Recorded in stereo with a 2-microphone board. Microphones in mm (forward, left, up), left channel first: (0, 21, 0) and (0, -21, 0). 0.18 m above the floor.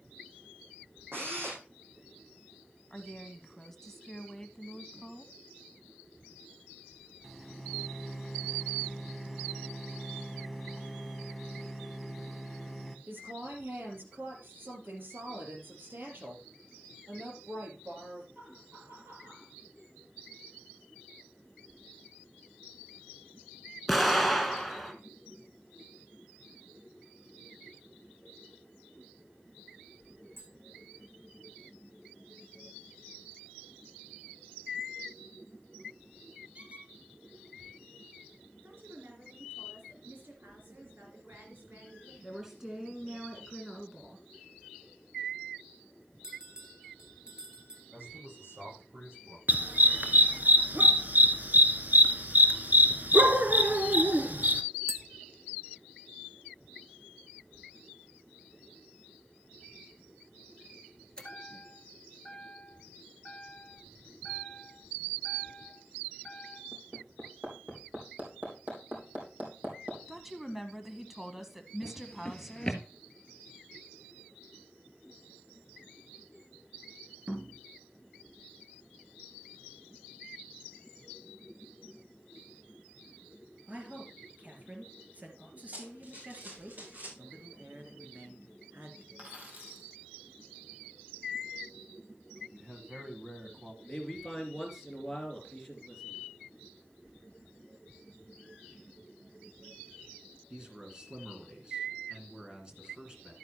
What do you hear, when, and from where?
1.1 s a drill: 70° right (ahead or behind), 4 m
2.9 s a woman speaking: 10° left (ahead or behind), 1.0 m
7.2 s a microwave: centre (ahead or behind), 0.8 m
13.1 s a woman speaking: 60° right (ahead or behind), 4 m
18.4 s laughter: 65° right (ahead or behind), 4.5 m
23.9 s an explosion: centre (ahead or behind), 1.2 m
30.4 s tapping: 75° right (ahead or behind), 7.5 m
36.5 s a squeak: 35° right (ahead or behind), 1.5 m
38.6 s a woman speaking: 65° right (ahead or behind), 3.5 m
42.2 s a woman speaking: 10° right (ahead or behind), 2.0 m
46.2 s a bell: 20° right (ahead or behind), 2 m
47.9 s a man speaking: 75° right (ahead or behind), 6.5 m
49.5 s a dog barking: 50° right (ahead or behind), 1.0 m
54.9 s tapping: 55° right (ahead or behind), 0.5 m
61.2 s a chime: 15° left (ahead or behind), 1.7 m
66.7 s hammering: 40° right (ahead or behind), 4.5 m
70.1 s a woman speaking: 5° right (ahead or behind), 1.0 m
71.8 s a drawer: 15° left (ahead or behind), 1.3 m
77.3 s knocking: 45° right (ahead or behind), 3 m
83.7 s a man speaking: 40° right (ahead or behind), 3.5 m
85.7 s running footsteps: 45° right (ahead or behind), 6.5 m; by 87.1 s 50° right (ahead or behind), 6.5 m
87.2 s a man speaking: 55° right (ahead or behind), 2.5 m
89.2 s a dropped coin: 40° right (ahead or behind), 2 m
92.5 s a man speaking: 15° right (ahead or behind), 1.3 m
93.8 s a man speaking: centre (ahead or behind), 3 m
100.5 s a man speaking: 20° right (ahead or behind), 2.5 m